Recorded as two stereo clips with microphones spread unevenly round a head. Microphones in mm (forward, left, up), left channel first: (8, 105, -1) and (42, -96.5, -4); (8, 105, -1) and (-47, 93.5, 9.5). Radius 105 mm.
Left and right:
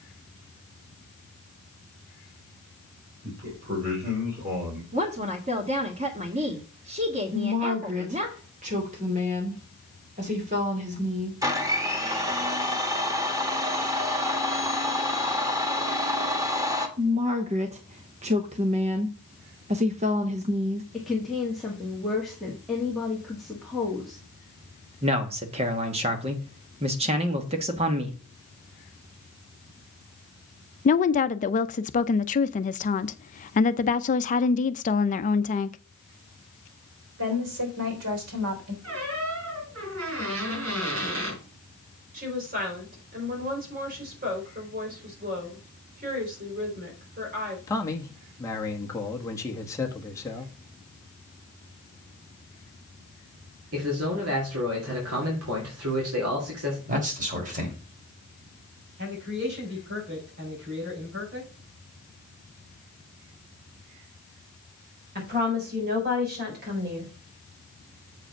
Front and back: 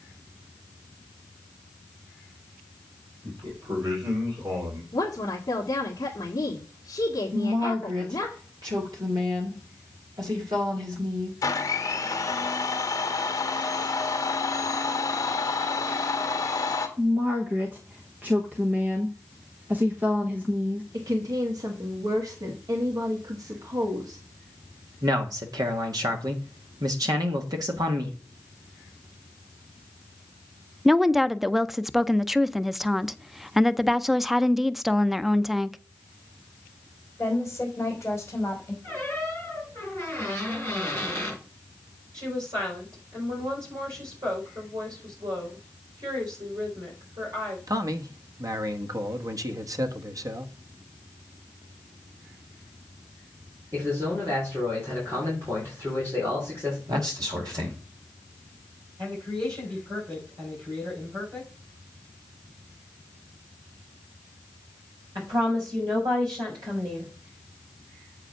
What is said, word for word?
You put provisions on... Once when I fell down and cut my knee, she gave me an apple. Margaret, choked the man as he fell on his knee. Margaret, choked the man as he fell on his knees. It contains something worse than anybody could suppose. No, said Caroline sharply. Miss Channing will fix upon me. No one doubted that Wilkes had spoken the truth in his taunt, and that the bachelors had indeed stolen their own tank. Then the sick knight dressed him up. And... She was silent, and when once more she spoke, her voice was low, curiously rhythmic, her eyes... Tommy, Marian called when she had settled herself. If the zone of asteroids had a common point through which they all success... That's the sort of thing. Can the creation be perfect and the creator imperfect? I promise you nobody shan't come near.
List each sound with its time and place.
3.2 s a man speaking: 130° right, 4 m; by 4.8 s 155° right, 3 m
4.9 s a woman speaking: 25° right, 1.6 m
7.3 s a woman speaking: 140° right, 3 m
11.4 s a blender: 5° right, 1.4 m
17.0 s a woman speaking: 110° right, 0.9 m
20.9 s a woman speaking: 170° right, 1.7 m
25.0 s a man speaking: 140° right, 1.3 m
30.9 s a woman speaking: 95° left, 0.6 m
37.2 s a woman speaking: 75° right, 3.5 m
38.8 s a squeak: 110° right, 4.5 m
42.1 s a woman speaking: 130° right, 5 m
47.7 s a man speaking: 175° left, 1.3 m
53.7 s a man speaking: 100° right, 3.5 m
56.9 s a man speaking: 135° right, 3.5 m
59.0 s a man speaking: 125° right, 6 m
65.2 s a woman speaking: 130° right, 4 m